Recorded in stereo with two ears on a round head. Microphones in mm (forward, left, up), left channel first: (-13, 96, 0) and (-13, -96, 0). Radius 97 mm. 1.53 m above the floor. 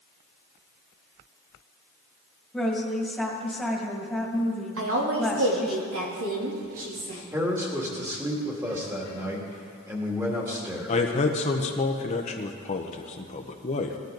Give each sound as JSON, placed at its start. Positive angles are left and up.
{"t": 2.5, "sound": "a woman speaking", "side_deg": 0, "distance_m": 2.0}
{"t": 4.8, "sound": "a woman speaking", "side_deg": -75, "distance_m": 3.0}
{"t": 7.3, "sound": "a man speaking", "side_deg": -15, "distance_m": 2.0}
{"t": 10.9, "sound": "a man speaking", "side_deg": 30, "distance_m": 0.9}